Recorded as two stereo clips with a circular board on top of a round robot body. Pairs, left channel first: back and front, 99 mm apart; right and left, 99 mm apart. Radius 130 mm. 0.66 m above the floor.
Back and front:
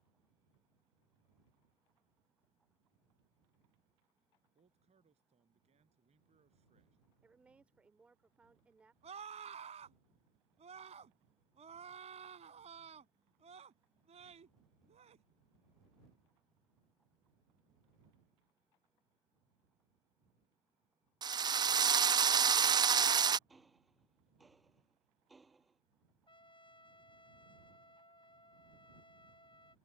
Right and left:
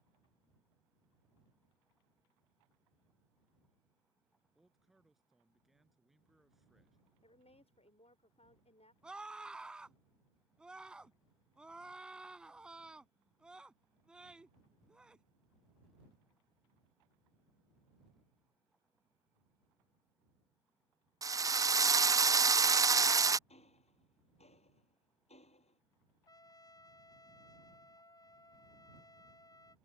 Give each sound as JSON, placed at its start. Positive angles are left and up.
{"t": 4.5, "sound": "a man speaking", "azimuth_deg": 0}
{"t": 7.2, "sound": "a woman speaking", "azimuth_deg": -80}
{"t": 9.0, "sound": "a scream", "azimuth_deg": 10}
{"t": 21.2, "sound": "a drill", "azimuth_deg": 40}
{"t": 23.5, "sound": "ticking", "azimuth_deg": -90}
{"t": 26.3, "sound": "a trumpet", "azimuth_deg": -140}